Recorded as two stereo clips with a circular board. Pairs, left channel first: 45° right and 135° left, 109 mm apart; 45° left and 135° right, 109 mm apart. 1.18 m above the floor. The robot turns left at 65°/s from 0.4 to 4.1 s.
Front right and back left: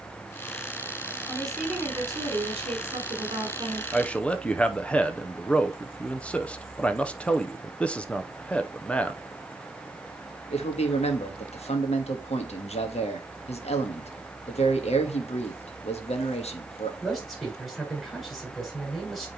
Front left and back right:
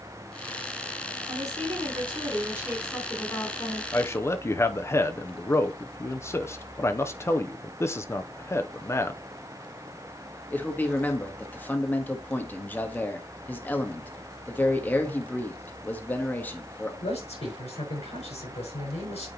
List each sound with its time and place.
1.3 s a woman speaking: 120° right, 3 m; by 3.8 s 70° left, 3 m
3.9 s a man speaking: 35° left, 0.6 m; by 9.2 s 20° left, 0.6 m
10.5 s a man speaking: 30° right, 1.3 m
17.0 s a man speaking: 40° left, 5.5 m